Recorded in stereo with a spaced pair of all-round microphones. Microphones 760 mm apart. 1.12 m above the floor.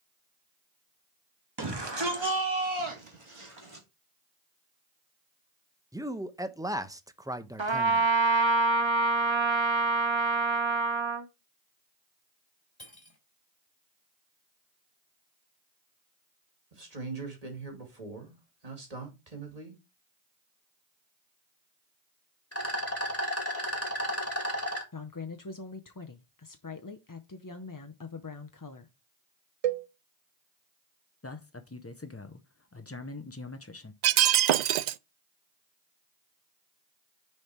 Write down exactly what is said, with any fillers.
You at last, cried D'Artagnan. Have strangers been here before? Asked Dot timidly. John Greenwich was only twenty, a sprightly, active young man of a brown color. Thus, a few days ago, a German geometrician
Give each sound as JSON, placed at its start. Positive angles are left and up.
{"t": 1.6, "sound": "a shout", "side_deg": -30, "distance_m": 1.5}
{"t": 5.9, "sound": "a man speaking", "side_deg": -5, "distance_m": 0.6}
{"t": 7.6, "sound": "a trumpet", "side_deg": -35, "distance_m": 1.1}
{"t": 12.8, "sound": "cutlery clinking", "side_deg": 30, "distance_m": 3.0}
{"t": 16.7, "sound": "a man speaking", "side_deg": -55, "distance_m": 2.5}
{"t": 22.5, "sound": "a rattle", "side_deg": 20, "distance_m": 1.7}
{"t": 24.9, "sound": "a woman speaking", "side_deg": 30, "distance_m": 0.6}
{"t": 29.6, "sound": "a cowbell", "side_deg": -55, "distance_m": 0.7}
{"t": 31.2, "sound": "a man speaking", "side_deg": 20, "distance_m": 0.6}
{"t": 34.0, "sound": "breaking glass", "side_deg": -65, "distance_m": 0.5}